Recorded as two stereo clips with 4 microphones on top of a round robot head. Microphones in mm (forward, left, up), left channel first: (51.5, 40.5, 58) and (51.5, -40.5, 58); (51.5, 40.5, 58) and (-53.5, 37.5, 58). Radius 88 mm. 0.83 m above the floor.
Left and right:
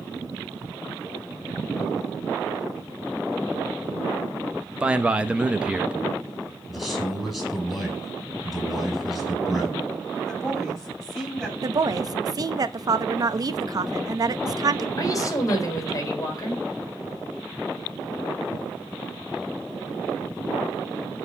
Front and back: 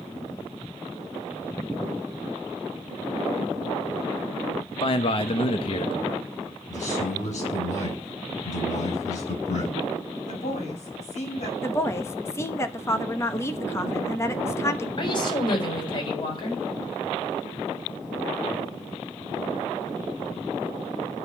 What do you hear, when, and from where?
4.8 s a man speaking: 15° right, 0.9 m
6.7 s a man speaking: straight ahead, 7.5 m
10.3 s a woman speaking: 5° left, 6 m
11.6 s a woman speaking: 60° right, 0.9 m
15.0 s a woman speaking: 45° left, 4 m